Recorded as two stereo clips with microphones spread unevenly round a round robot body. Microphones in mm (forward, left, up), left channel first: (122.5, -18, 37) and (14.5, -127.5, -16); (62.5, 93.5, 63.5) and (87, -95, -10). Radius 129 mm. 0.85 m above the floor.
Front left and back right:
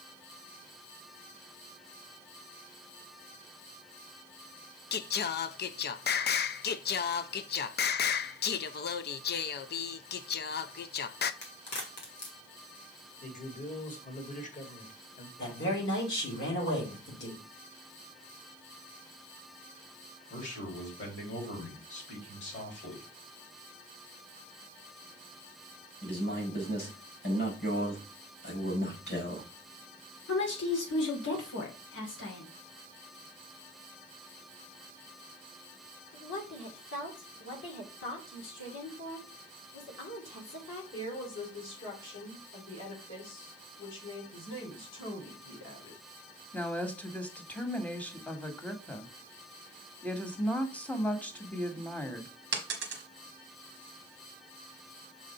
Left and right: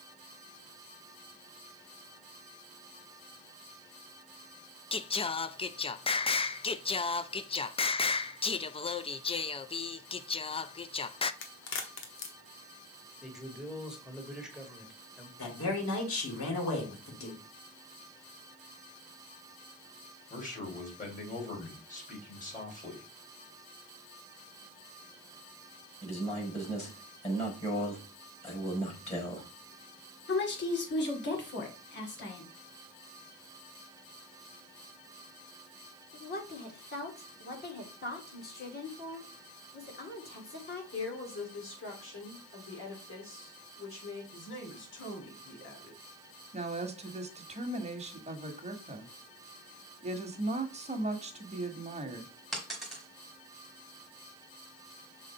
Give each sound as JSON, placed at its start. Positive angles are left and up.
{"t": 4.9, "sound": "singing", "azimuth_deg": 20, "distance_m": 0.5}
{"t": 11.4, "sound": "a crack", "azimuth_deg": 85, "distance_m": 1.2}
{"t": 13.2, "sound": "a man speaking", "azimuth_deg": 0, "distance_m": 1.7}
{"t": 15.4, "sound": "a man speaking", "azimuth_deg": 80, "distance_m": 3.0}
{"t": 20.3, "sound": "a man speaking", "azimuth_deg": 45, "distance_m": 3.5}
{"t": 26.0, "sound": "a man speaking", "azimuth_deg": 35, "distance_m": 5.0}
{"t": 30.3, "sound": "a woman speaking", "azimuth_deg": 60, "distance_m": 2.5}
{"t": 36.1, "sound": "a woman speaking", "azimuth_deg": 55, "distance_m": 2.5}
{"t": 40.9, "sound": "a woman speaking", "azimuth_deg": 75, "distance_m": 3.0}
{"t": 44.3, "sound": "a woman speaking", "azimuth_deg": 65, "distance_m": 2.5}
{"t": 46.5, "sound": "a woman speaking", "azimuth_deg": -45, "distance_m": 1.5}
{"t": 52.5, "sound": "a dropped coin", "azimuth_deg": -175, "distance_m": 0.8}